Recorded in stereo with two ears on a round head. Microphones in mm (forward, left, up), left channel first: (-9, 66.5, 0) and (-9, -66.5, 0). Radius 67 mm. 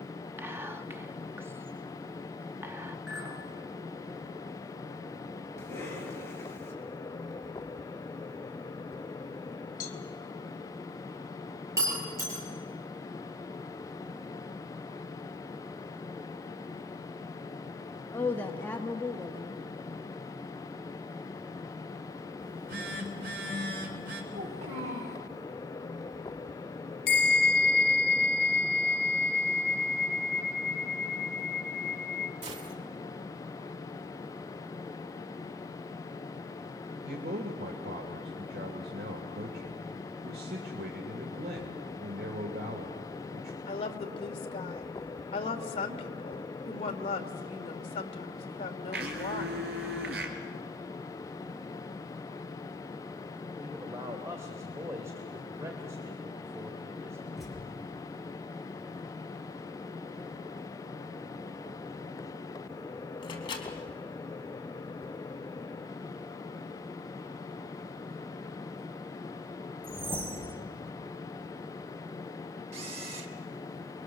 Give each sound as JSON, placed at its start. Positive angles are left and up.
{"t": 0.4, "sound": "whispering", "side_deg": -15, "distance_m": 0.9}
{"t": 3.1, "sound": "a clink", "side_deg": 0, "distance_m": 6.5}
{"t": 5.6, "sound": "a cough", "side_deg": 20, "distance_m": 8.5}
{"t": 9.8, "sound": "a cowbell", "side_deg": 65, "distance_m": 2.5}
{"t": 11.8, "sound": "breaking glass", "side_deg": -20, "distance_m": 6.0}
{"t": 18.1, "sound": "a woman speaking", "side_deg": 15, "distance_m": 1.1}
{"t": 22.4, "sound": "a phone buzzing", "side_deg": -70, "distance_m": 3.5}
{"t": 24.3, "sound": "a child speaking", "side_deg": -50, "distance_m": 3.0}
{"t": 27.1, "sound": "a bell", "side_deg": 75, "distance_m": 3.5}
{"t": 32.4, "sound": "a gunshot", "side_deg": -40, "distance_m": 2.5}
{"t": 37.0, "sound": "a man speaking", "side_deg": -75, "distance_m": 2.0}
{"t": 43.7, "sound": "a woman speaking", "side_deg": 40, "distance_m": 2.0}
{"t": 48.9, "sound": "a blender", "side_deg": -80, "distance_m": 4.0}
{"t": 53.6, "sound": "a man speaking", "side_deg": -20, "distance_m": 1.9}
{"t": 57.4, "sound": "a thud", "side_deg": 0, "distance_m": 6.0}
{"t": 63.2, "sound": "a microwave", "side_deg": 35, "distance_m": 4.0}
{"t": 69.8, "sound": "a whoosh", "side_deg": -15, "distance_m": 3.0}
{"t": 72.7, "sound": "a camera shutter", "side_deg": -40, "distance_m": 2.0}